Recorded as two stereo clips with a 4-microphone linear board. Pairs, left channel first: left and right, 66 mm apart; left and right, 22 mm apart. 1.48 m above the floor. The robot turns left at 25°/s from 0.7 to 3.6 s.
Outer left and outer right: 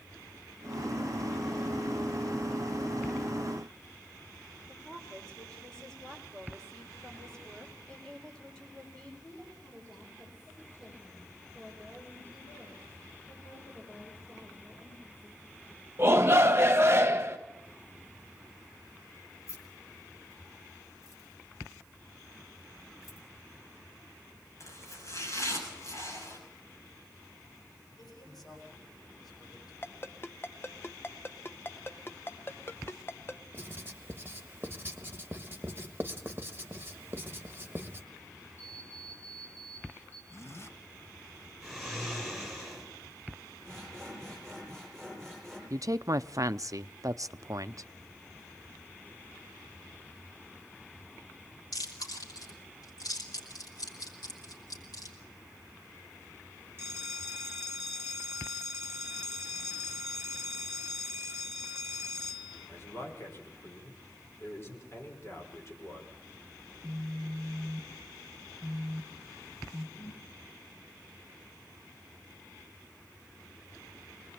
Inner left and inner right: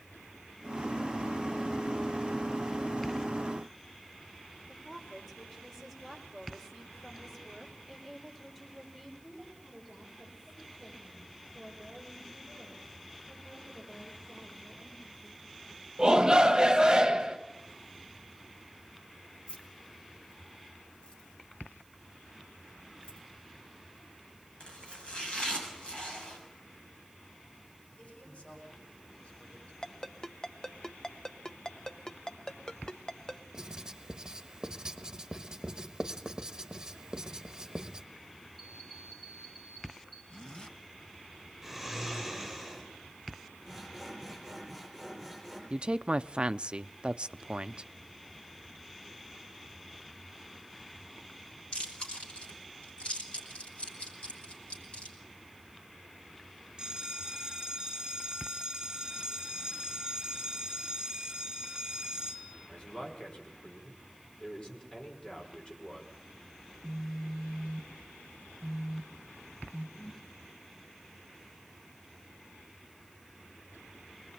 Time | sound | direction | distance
4.7 | a woman speaking | 15° left (ahead or behind) | 4.5 m
9.2 | a woman speaking | 30° left (ahead or behind) | 8 m
16.0 | a shout | 40° right (ahead or behind) | 1.5 m
19.5 | keys jangling | 50° left (ahead or behind) | 4 m
24.6 | chopping | 50° left (ahead or behind) | 6.5 m
27.9 | a man speaking | 85° left | 8.5 m
29.8 | a ringtone | 35° left (ahead or behind) | 0.8 m
33.5 | writing | 30° right (ahead or behind) | 1.2 m
38.6 | an alarm clock | 25° left (ahead or behind) | 6 m
40.3 | a zipper | 45° left (ahead or behind) | 3.5 m
41.6 | snoring | 5° left (ahead or behind) | 9.5 m
43.6 | sawing | 5° left (ahead or behind) | 8.5 m
45.7 | a woman speaking | 55° right (ahead or behind) | 0.6 m
51.7 | chewing | 75° left (ahead or behind) | 4.5 m
56.8 | a bell | 35° right (ahead or behind) | 1.5 m
62.7 | a man speaking | 40° left (ahead or behind) | 5 m
66.7 | a phone buzzing | 15° left (ahead or behind) | 2 m
70.0 | a whoosh | 70° left (ahead or behind) | 6.5 m